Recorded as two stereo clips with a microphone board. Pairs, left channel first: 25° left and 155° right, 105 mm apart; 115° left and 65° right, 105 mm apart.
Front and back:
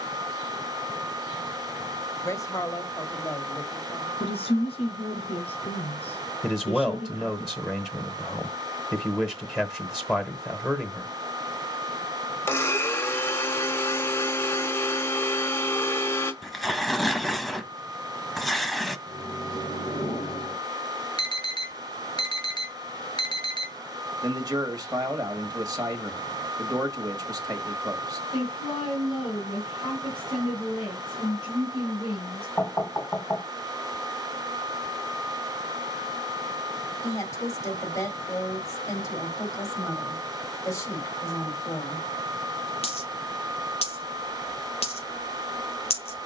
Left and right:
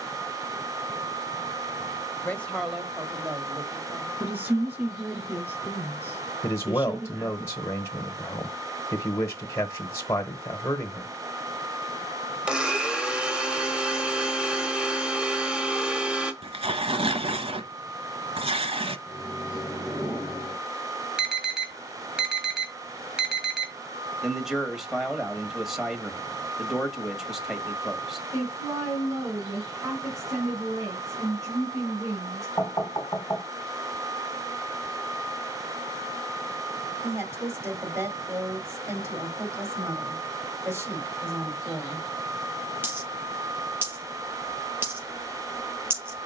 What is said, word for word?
Grace Harlow overload looking for him. But as soon as we heard of your experience... It is well to know this arrangement of the home, if you wish to capture the spider without hurting her. Then the jurors filed out into a side room, the door to which was tightly closed. They fly low with half-extended legs and drooping wings. He had twisted the bedclothes into a hopeless muddle. The sheet was on the floor.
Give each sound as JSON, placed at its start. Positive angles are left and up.
{"t": 2.2, "sound": "a woman speaking", "azimuth_deg": 55, "distance_m": 1.0}
{"t": 4.2, "sound": "a woman speaking", "azimuth_deg": 5, "distance_m": 3.0}
{"t": 6.4, "sound": "a man speaking", "azimuth_deg": 115, "distance_m": 1.0}
{"t": 12.5, "sound": "a blender", "azimuth_deg": 0, "distance_m": 1.3}
{"t": 16.4, "sound": "tearing paper", "azimuth_deg": -65, "distance_m": 0.8}
{"t": 19.1, "sound": "a microwave", "azimuth_deg": 10, "distance_m": 2.5}
{"t": 21.2, "sound": "an alarm", "azimuth_deg": 15, "distance_m": 1.9}
{"t": 24.2, "sound": "a man speaking", "azimuth_deg": -150, "distance_m": 1.3}
{"t": 28.3, "sound": "a woman speaking", "azimuth_deg": -10, "distance_m": 3.0}
{"t": 32.6, "sound": "knocking", "azimuth_deg": 80, "distance_m": 1.0}
{"t": 37.0, "sound": "a woman speaking", "azimuth_deg": -20, "distance_m": 1.8}
{"t": 42.8, "sound": "a dropped coin", "azimuth_deg": 0, "distance_m": 3.5}